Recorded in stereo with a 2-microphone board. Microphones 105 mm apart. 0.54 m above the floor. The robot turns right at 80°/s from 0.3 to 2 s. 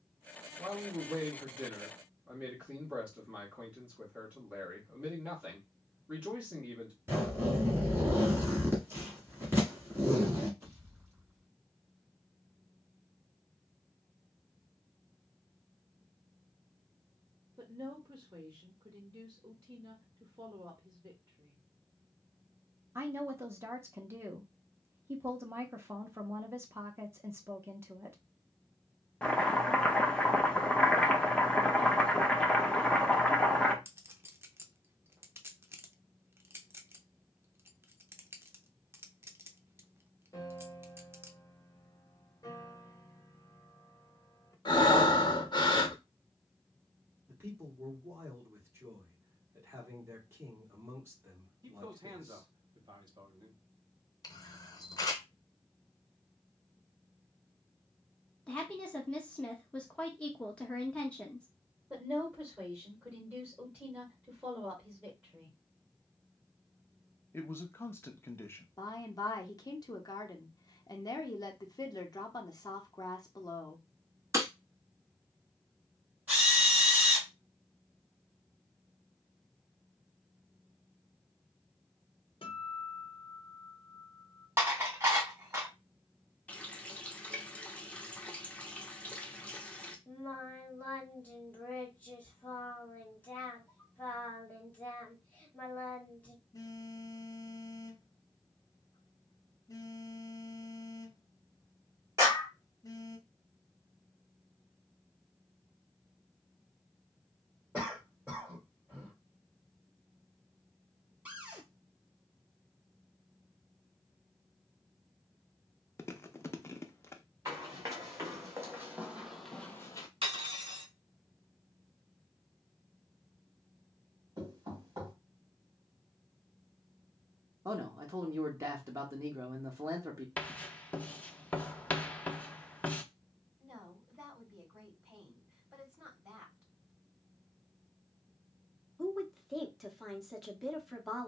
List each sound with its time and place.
0.6 s a man speaking: 135° right, 1.3 m; by 7.0 s 25° right, 1.3 m
7.1 s a zipper: 25° right (ahead or behind), 1.6 m
10.6 s a pop: 30° right (ahead or behind), 3 m
17.6 s a woman speaking: 30° right (ahead or behind), 0.9 m
22.9 s a woman speaking: 25° right (ahead or behind), 0.7 m
29.2 s chopping: 10° left (ahead or behind), 0.8 m
33.9 s a clink: 25° right (ahead or behind), 0.5 m
40.3 s a piano: 35° left (ahead or behind), 0.9 m
44.6 s breathing: 45° left (ahead or behind), 0.7 m
47.3 s a man speaking: 25° right (ahead or behind), 1.7 m
51.6 s a man speaking: 40° right (ahead or behind), 1.4 m
54.2 s a camera shutter: 40° left (ahead or behind), 0.7 m
58.5 s a woman speaking: 10° left (ahead or behind), 0.8 m
61.9 s a woman speaking: 10° right (ahead or behind), 1.8 m
67.3 s a man speaking: 25° left (ahead or behind), 0.6 m
68.8 s a woman speaking: 40° left (ahead or behind), 0.9 m
74.3 s breaking glass: 30° right (ahead or behind), 1.2 m
76.3 s a drill: 15° right (ahead or behind), 2.5 m
82.4 s a guitar: 55° left (ahead or behind), 0.8 m
84.6 s dishes clattering: 20° right (ahead or behind), 1.1 m
86.5 s a running tap: 15° left (ahead or behind), 0.6 m
90.1 s singing: 15° left (ahead or behind), 1.2 m
96.5 s a phone buzzing: 35° left (ahead or behind), 0.5 m
102.2 s a clap: 30° right (ahead or behind), 2.5 m
107.7 s a cough: 15° right (ahead or behind), 2 m
111.2 s a cupboard door: 10° right (ahead or behind), 0.8 m
116.0 s chewing: 25° left (ahead or behind), 0.5 m
117.5 s running footsteps: 40° right (ahead or behind), 1.8 m; by 120.1 s 35° left (ahead or behind), 0.6 m
120.2 s cutlery clinking: 60° right (ahead or behind), 1.6 m
124.4 s knocking: 40° right (ahead or behind), 2.5 m
127.7 s a man speaking: 25° right (ahead or behind), 0.8 m
130.4 s writing: 15° left (ahead or behind), 0.5 m
133.6 s a woman speaking: 10° right (ahead or behind), 3 m
139.0 s a woman speaking: centre (ahead or behind), 0.8 m